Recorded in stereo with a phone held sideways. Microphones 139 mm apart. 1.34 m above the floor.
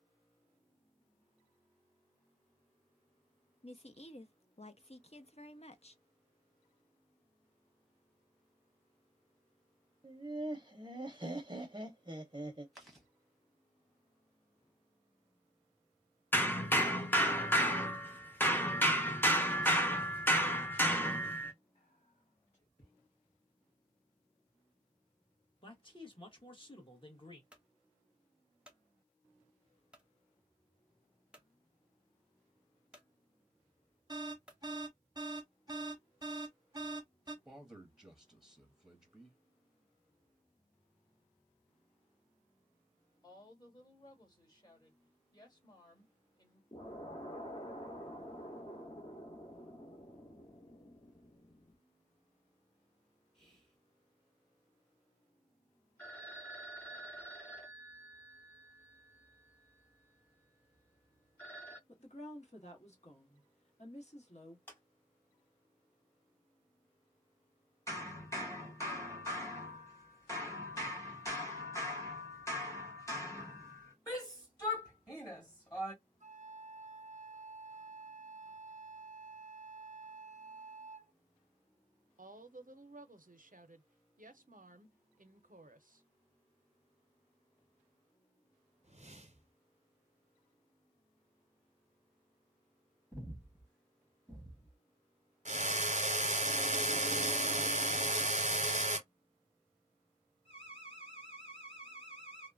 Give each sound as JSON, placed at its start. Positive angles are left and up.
{"t": 3.6, "sound": "a woman speaking", "side_deg": 50, "distance_m": 0.5}
{"t": 10.0, "sound": "laughter", "side_deg": -35, "distance_m": 0.5}
{"t": 12.8, "sound": "chewing", "side_deg": 0, "distance_m": 1.0}
{"t": 16.3, "sound": "hammering", "side_deg": 15, "distance_m": 0.6}
{"t": 21.8, "sound": "whispering", "side_deg": 55, "distance_m": 1.0}
{"t": 25.6, "sound": "a man speaking", "side_deg": 35, "distance_m": 1.2}
{"t": 27.5, "sound": "a clunk", "side_deg": -10, "distance_m": 0.8}
{"t": 34.1, "sound": "an alarm", "side_deg": -30, "distance_m": 0.7}
{"t": 37.5, "sound": "a man speaking", "side_deg": -5, "distance_m": 0.8}
{"t": 43.2, "sound": "a woman speaking", "side_deg": 30, "distance_m": 1.9}
{"t": 46.7, "sound": "an explosion", "side_deg": 35, "distance_m": 0.9}
{"t": 53.3, "sound": "whispering", "side_deg": 0, "distance_m": 0.9}
{"t": 56.0, "sound": "a phone ringing", "side_deg": 10, "distance_m": 1.4}
{"t": 61.9, "sound": "a woman speaking", "side_deg": 55, "distance_m": 1.2}
{"t": 64.7, "sound": "a clap", "side_deg": 15, "distance_m": 1.3}
{"t": 67.9, "sound": "hammering", "side_deg": 20, "distance_m": 1.5}
{"t": 74.1, "sound": "a shout", "side_deg": 25, "distance_m": 1.9}
{"t": 76.2, "sound": "a flute", "side_deg": -60, "distance_m": 0.6}
{"t": 82.2, "sound": "a woman speaking", "side_deg": -75, "distance_m": 0.5}
{"t": 88.8, "sound": "a whoosh", "side_deg": -50, "distance_m": 0.6}
{"t": 93.1, "sound": "breathing", "side_deg": 5, "distance_m": 1.2}
{"t": 95.5, "sound": "a drill", "side_deg": -55, "distance_m": 0.6}
{"t": 100.5, "sound": "an alarm", "side_deg": 50, "distance_m": 1.6}